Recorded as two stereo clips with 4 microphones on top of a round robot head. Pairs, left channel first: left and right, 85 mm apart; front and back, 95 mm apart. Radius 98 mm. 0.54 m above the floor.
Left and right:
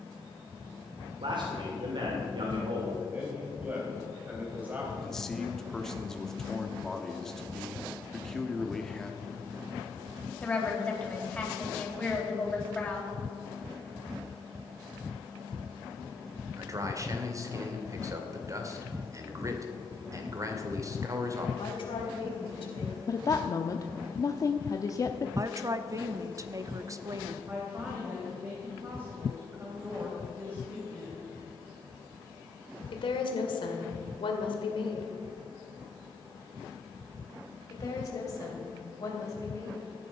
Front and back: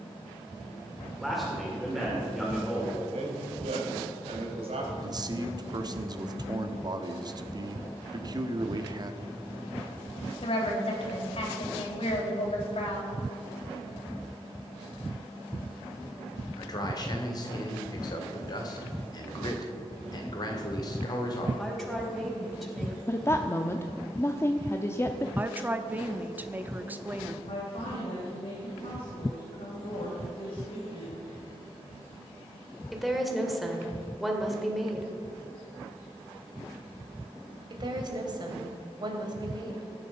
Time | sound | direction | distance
1.2 | a man speaking | 90° right | 2.5 m
3.1 | a man speaking | 165° right | 3.5 m
5.0 | a man speaking | 175° left | 1.3 m
10.4 | a woman speaking | 15° left | 4 m
16.6 | a man speaking | 45° right | 2 m
21.6 | a woman speaking | 90° left | 4 m
23.1 | a woman speaking | 60° left | 0.9 m
25.4 | a woman speaking | 115° right | 0.9 m
27.5 | a woman speaking | 25° right | 3.5 m
32.9 | a woman speaking | 95° left | 2 m
37.7 | a woman speaking | 140° left | 2.5 m